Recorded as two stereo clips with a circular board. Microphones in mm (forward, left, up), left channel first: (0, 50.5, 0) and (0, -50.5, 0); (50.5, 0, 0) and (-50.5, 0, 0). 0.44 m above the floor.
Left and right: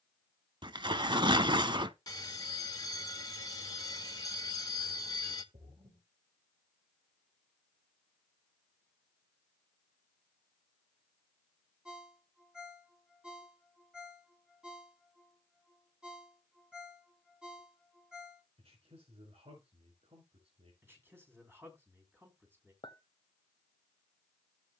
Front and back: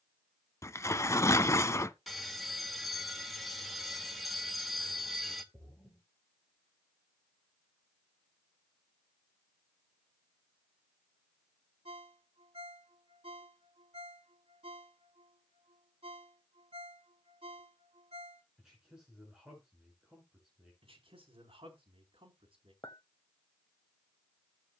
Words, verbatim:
And she kisses and hugs me, comforts me. And she kisses and hugs me, comforts me.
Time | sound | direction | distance
0.6 | tearing paper | 60° right | 0.5 m
2.1 | a bell | 90° left | 1.3 m
5.5 | a splash | 95° right | 5.5 m
11.8 | a ringtone | 170° right | 1.8 m
18.6 | a man speaking | 95° right | 5 m
20.8 | a man speaking | 155° right | 3.5 m
22.8 | a clink | 60° left | 1.2 m